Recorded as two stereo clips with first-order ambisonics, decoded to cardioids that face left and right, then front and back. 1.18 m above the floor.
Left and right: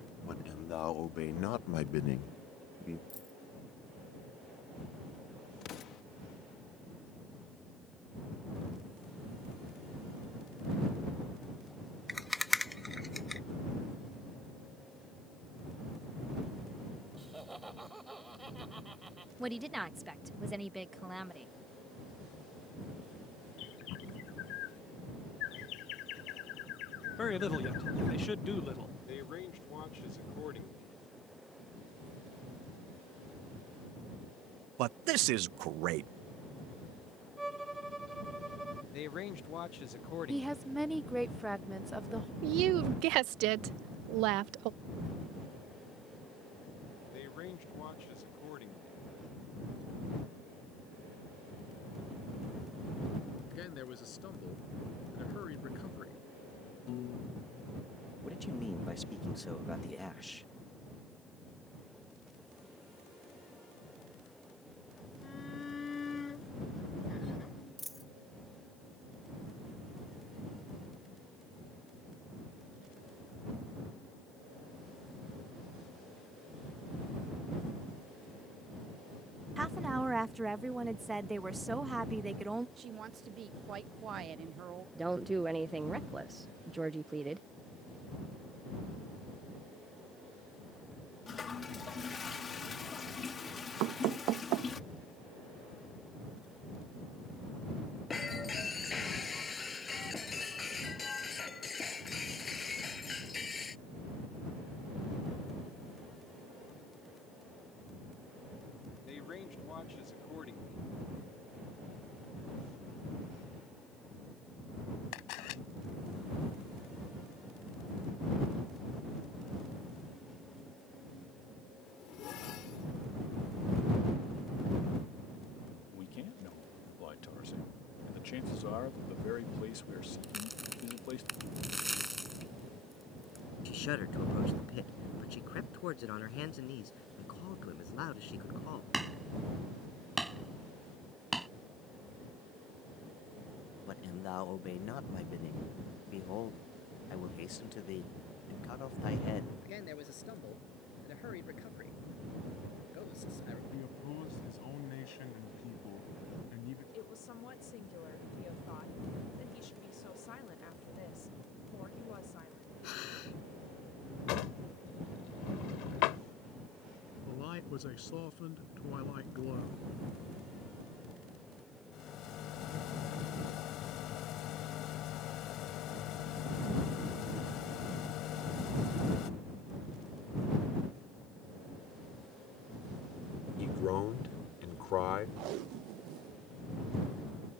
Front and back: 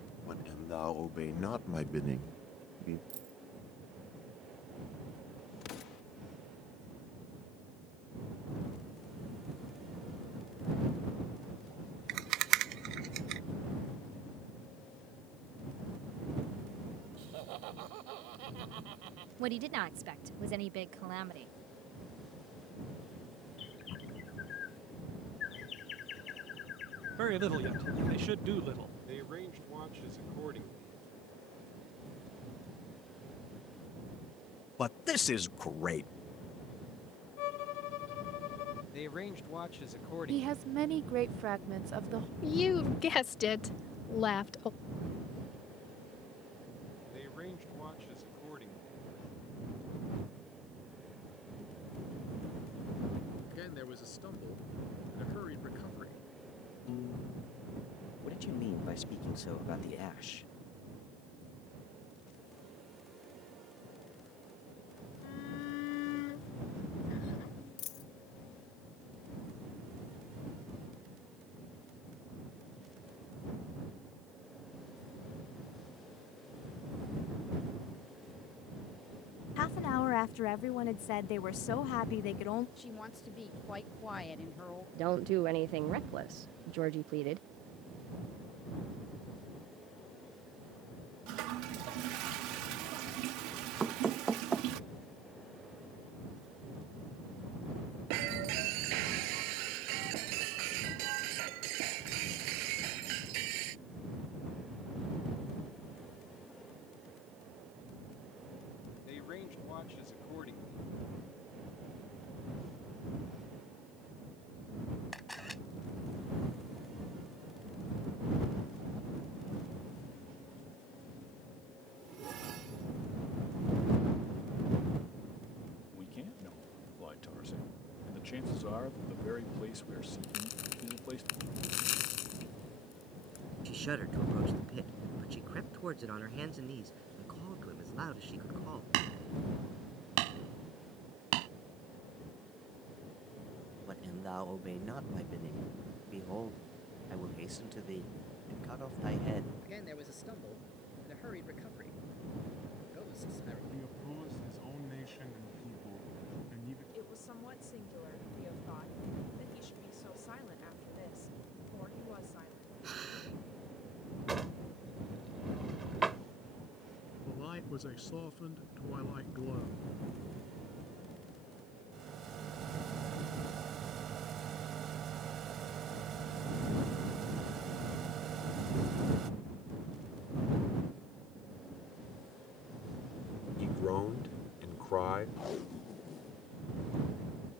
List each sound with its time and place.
0.2 s a man speaking: 40° left; by 3.0 s straight behind
3.1 s a dropped coin: 175° left
5.6 s an explosion: 40° left
12.1 s a rattle: 170° left
17.2 s laughter: 170° right
19.4 s a woman speaking: 175° right
23.6 s a bird: 55° left
27.2 s a man speaking: 160° left
29.1 s a man speaking: 130° left
34.8 s a man speaking: 65° right
37.4 s a violin: 5° right
38.9 s a man speaking: 55° left
40.3 s a woman speaking: 175° right
42.4 s a woman speaking: 60° right
47.1 s a man speaking: 90° left
53.5 s a man speaking: 40° left
56.9 s a piano: 45° left
58.2 s a man speaking: 5° left
65.2 s a shout: 15° left
67.8 s a dropped coin: 5° left
79.6 s a woman speaking: 10° right
82.8 s a woman speaking: 65° right
85.0 s a woman speaking: 170° right
91.3 s a toilet flushing: 160° left
93.8 s knocking: 110° right
98.1 s breaking glass: 165° left
109.1 s a man speaking: 25° left
115.1 s a camera shutter: 85° left
121.8 s a zipper: 130° left
125.9 s a man speaking: 70° left
130.2 s a crack: straight ahead
133.7 s a man speaking: 115° left
138.9 s hammering: 175° right
143.8 s a man speaking: 100° left
149.6 s a man speaking: 75° left
153.7 s a man speaking: 85° left
156.9 s a woman speaking: 50° left
162.8 s breathing: 115° left
164.3 s a drawer: 100° left
167.3 s a man speaking: 65° left
171.9 s a rattle: 125° left
183.6 s a man speaking: 50° left
185.4 s tape being pulled: 60° right